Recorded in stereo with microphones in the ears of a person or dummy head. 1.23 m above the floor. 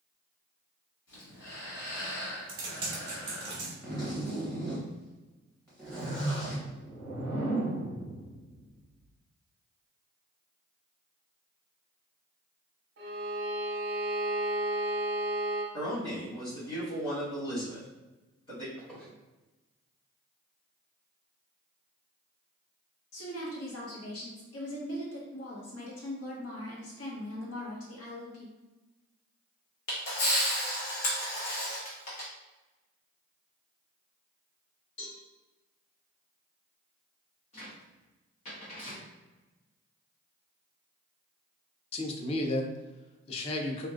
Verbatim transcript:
Her own name was the beautiful one of Elizabeth, but they... Soon after these observations, it was admitted that Wallace might attend Lord Mar and his family on the morrow to the Isle of Bute. Seems to me that the Shaggy could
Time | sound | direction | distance
1.1 | breathing | 70° left (ahead or behind) | 1.7 m
2.5 | typing on a keyboard | 25° right (ahead or behind) | 0.8 m
3.8 | a zipper | 20° left (ahead or behind) | 1.8 m
6.7 | a whoosh | 70° left (ahead or behind) | 1.7 m
13.0 | a violin | 75° right (ahead or behind) | 0.8 m
15.7 | a man speaking | 30° left (ahead or behind) | 2.0 m
18.8 | a squeak | 10° left (ahead or behind) | 0.9 m
23.1 | a woman speaking | 80° left | 1.2 m
29.9 | a camera shutter | 60° left (ahead or behind) | 0.9 m
35.0 | a cowbell | 65° left (ahead or behind) | 1.1 m
37.5 | a cupboard door | 50° left (ahead or behind) | 1.1 m
41.9 | a man speaking | 35° left (ahead or behind) | 0.5 m